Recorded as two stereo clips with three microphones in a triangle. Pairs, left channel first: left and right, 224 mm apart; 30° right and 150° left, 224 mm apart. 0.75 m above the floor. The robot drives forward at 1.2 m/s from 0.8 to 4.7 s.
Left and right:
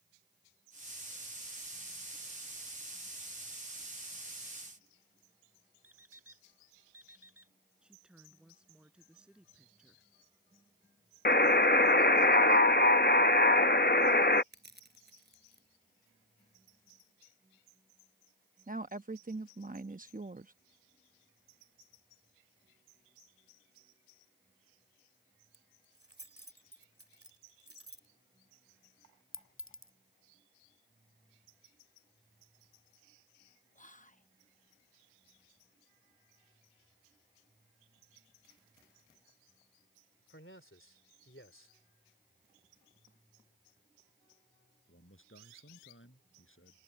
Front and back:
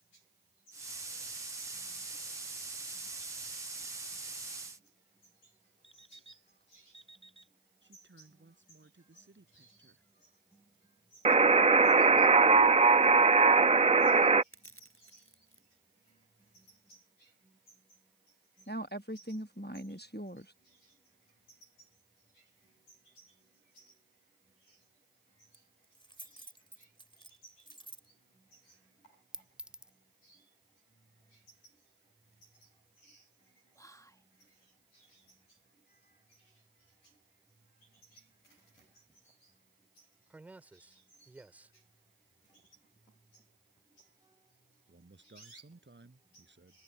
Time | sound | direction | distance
5.8 | an alarm clock | 95° right | ?
7.8 | a woman speaking | 175° right | ?
11.2 | a buzzer | 100° left | ?
14.5 | crushing | 50° right | ?
18.7 | a woman speaking | 50° right | ?
25.5 | keys jangling | 100° right | ?
29.3 | a clink | 65° left | ?
33.8 | whispering | 40° left | ?
40.3 | a man speaking | 65° left | ?
44.9 | a man speaking | 115° left | ?